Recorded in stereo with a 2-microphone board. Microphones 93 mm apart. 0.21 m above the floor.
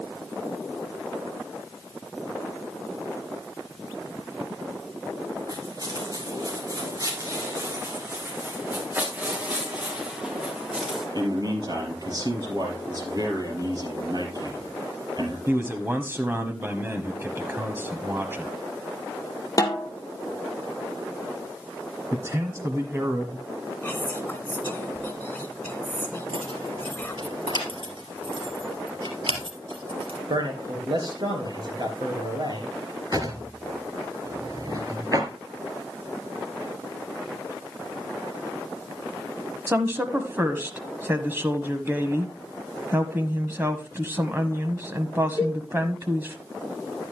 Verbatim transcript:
In the meantime, Cassim's wife was very uneasy when night came, and he was at once surrounded by men who kept a constant watch on him. The task of the Arab burning was less strongly as it got further away. Some supper first, said the soldier gaily, helping himself to some onions and passing the pan to his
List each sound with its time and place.
5.5 s footsteps: 45° right (ahead or behind), 4.5 m; by 11.1 s 5° right (ahead or behind), 5 m
11.2 s a man speaking: 45° right (ahead or behind), 4 m
15.5 s a man speaking: 25° right (ahead or behind), 1.1 m
19.6 s a snare drum: 40° left (ahead or behind), 1.5 m
22.1 s a man speaking: 35° right (ahead or behind), 1.4 m
23.8 s whispering: 20° left (ahead or behind), 2 m
26.3 s keys jangling: 75° right (ahead or behind), 2.5 m
30.3 s a man speaking: 55° right (ahead or behind), 3.5 m
33.1 s a drawer: 40° right (ahead or behind), 1.4 m
39.7 s a woman speaking: 25° right (ahead or behind), 1.2 m
45.4 s a cowbell: 80° right, 7.5 m